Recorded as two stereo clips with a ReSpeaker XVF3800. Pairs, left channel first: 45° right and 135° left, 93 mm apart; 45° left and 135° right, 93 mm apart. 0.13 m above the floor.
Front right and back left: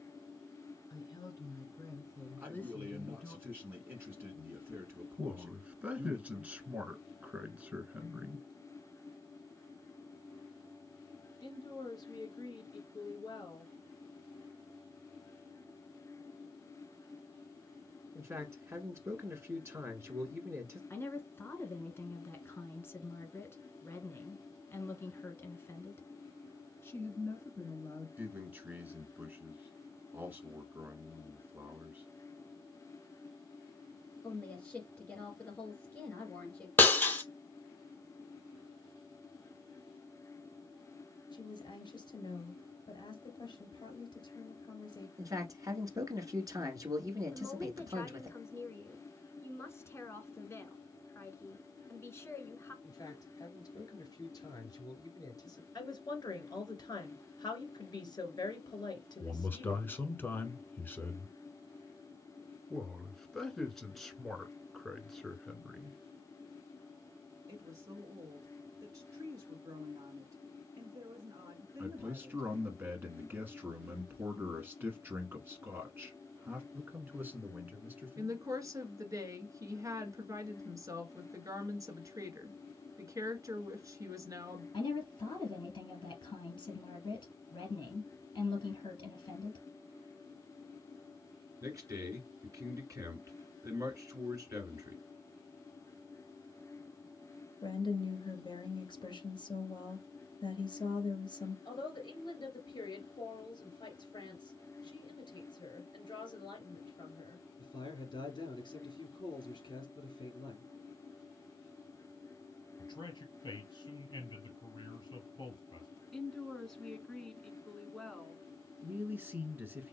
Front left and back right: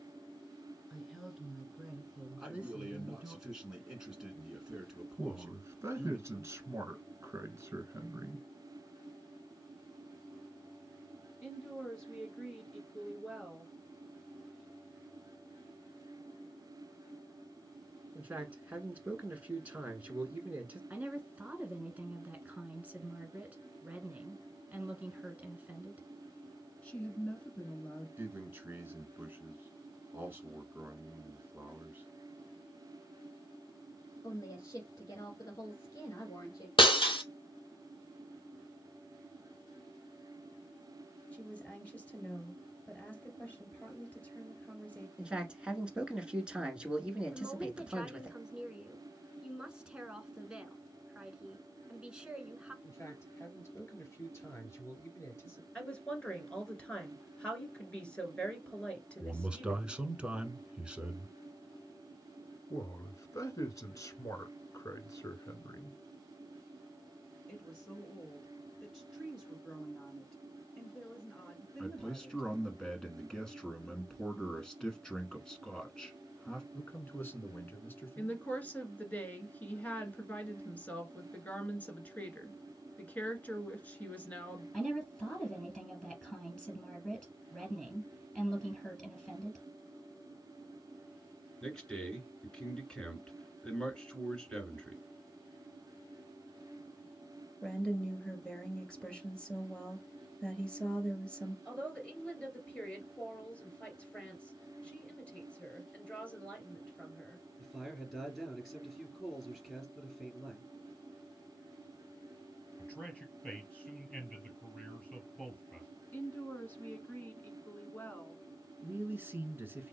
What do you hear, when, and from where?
0.9 s a woman speaking: 45° right, 1.9 m; by 3.4 s 130° right, 1.4 m
2.4 s a man speaking: 150° left, 1.2 m
5.2 s a man speaking: 165° right, 1.3 m
11.4 s a woman speaking: 45° right, 1.8 m
18.1 s a man speaking: 165° left, 1.2 m
20.9 s a woman speaking: 80° right, 1.2 m
26.8 s a woman speaking: 15° right, 1.1 m
28.2 s a man speaking: straight behind, 1.4 m
34.2 s a woman speaking: 15° left, 1.5 m
36.8 s breaking glass: 25° left, 0.9 m
41.3 s a woman speaking: 25° right, 2.5 m
45.2 s a man speaking: 150° left, 1.3 m
47.3 s a woman speaking: 65° right, 1.1 m
52.8 s a man speaking: 10° right, 3 m
55.8 s a woman speaking: 30° right, 2 m
59.2 s a man speaking: 70° right, 1.2 m
62.7 s a man speaking: 35° left, 1.2 m
67.5 s a woman speaking: 120° left, 1.4 m
71.8 s a man speaking: 120° left, 1.1 m
76.7 s a man speaking: 90° left, 1.3 m
78.2 s a woman speaking: 110° left, 1.6 m
84.7 s a woman speaking: 40° right, 3 m
91.6 s a man speaking: 120° left, 1.9 m
97.6 s a woman speaking: 35° right, 2 m
101.7 s a woman speaking: 30° right, 2.5 m
107.6 s a man speaking: 40° right, 2.5 m
112.8 s a man speaking: 30° right, 3 m
116.1 s a woman speaking: 30° left, 1.4 m
118.8 s a man speaking: 175° right, 1.4 m